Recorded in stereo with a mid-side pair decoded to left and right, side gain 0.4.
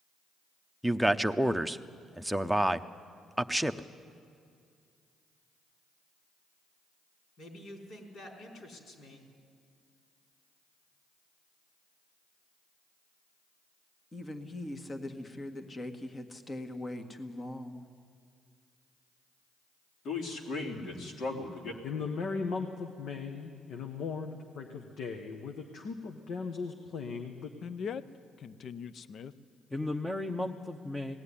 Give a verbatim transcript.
You've got your orders, and so have I. Up ship. Maybe you think that interests me. Even he said that he feared that Jakey had stayed away too long. Though he screamed and struggled to get in the merry month of May, in a morn at break of day, with a troop of damsels playing, but and yet, continued Smith, in the merry month of May,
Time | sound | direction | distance
0.8 | a man speaking | 5° right | 0.8 m
7.4 | a man speaking | 65° left | 4.5 m
14.1 | a woman speaking | 30° left | 1.8 m
20.1 | a man speaking | 65° left | 3 m
21.8 | a man speaking | 70° left | 1.4 m
27.6 | a man speaking | 60° left | 0.6 m
29.7 | a man speaking | 10° left | 1.0 m